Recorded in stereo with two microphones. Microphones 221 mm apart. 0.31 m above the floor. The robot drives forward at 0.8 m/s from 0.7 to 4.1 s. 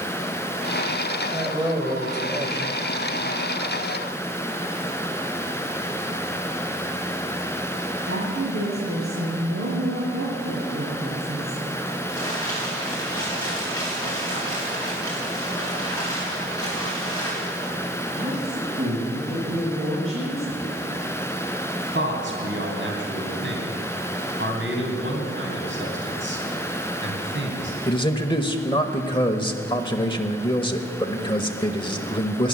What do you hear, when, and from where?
1.3 s a man speaking: 15° right (ahead or behind), 1.8 m; by 2.9 s 20° right (ahead or behind), 1.3 m
8.1 s a woman speaking: 75° right (ahead or behind), 5 m
12.1 s crumpling: 15° left (ahead or behind), 6.5 m
18.1 s a woman speaking: 65° right (ahead or behind), 7 m
21.9 s a man speaking: 60° right (ahead or behind), 2.5 m
27.9 s a man speaking: 20° left (ahead or behind), 0.9 m